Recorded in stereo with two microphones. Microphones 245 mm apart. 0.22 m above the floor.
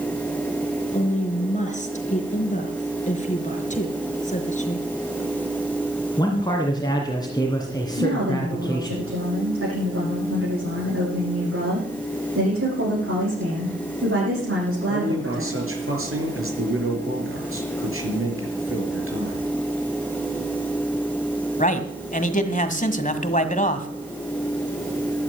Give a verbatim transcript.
And you must eat them both if you bought two, said the chief. One part of this address gave us a certain gratification. The gentleman tucking the bundle under his arm and opening the umbrella. Then he took hold of Collie's hand, who by this time was glad to by such fussing as the widow Bogarts could she make it fill her time. Right, and he didn't have sense enough to wipe it off.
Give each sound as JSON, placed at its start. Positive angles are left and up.
{"t": 0.9, "sound": "a woman speaking", "side_deg": 30, "distance_m": 4.5}
{"t": 6.2, "sound": "a man speaking", "side_deg": 15, "distance_m": 2.5}
{"t": 8.0, "sound": "a woman speaking", "side_deg": -60, "distance_m": 8.5}
{"t": 14.9, "sound": "a man speaking", "side_deg": -60, "distance_m": 5.0}
{"t": 21.6, "sound": "a man speaking", "side_deg": 30, "distance_m": 1.7}